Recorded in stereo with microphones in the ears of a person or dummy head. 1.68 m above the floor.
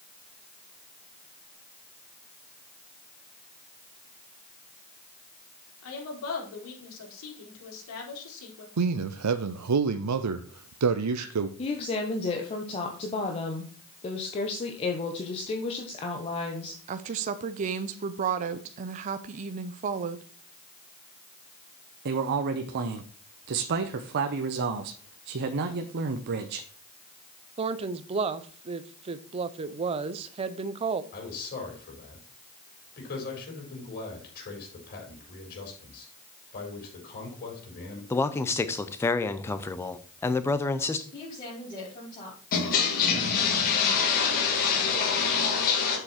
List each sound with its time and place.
5.8 s a woman speaking: 80° left, 4 m
8.8 s a man speaking: 85° right, 0.6 m
11.6 s a woman speaking: 30° left (ahead or behind), 1.2 m
16.9 s a woman speaking: 35° right (ahead or behind), 0.7 m
22.1 s a man speaking: 50° right (ahead or behind), 0.8 m
27.6 s a woman speaking: 25° right (ahead or behind), 0.7 m
31.1 s a man speaking: 50° left (ahead or behind), 4.5 m
38.1 s a man speaking: 10° left (ahead or behind), 0.8 m
41.1 s a woman speaking: 35° left (ahead or behind), 5 m
42.5 s a toilet flushing: 45° left (ahead or behind), 2.5 m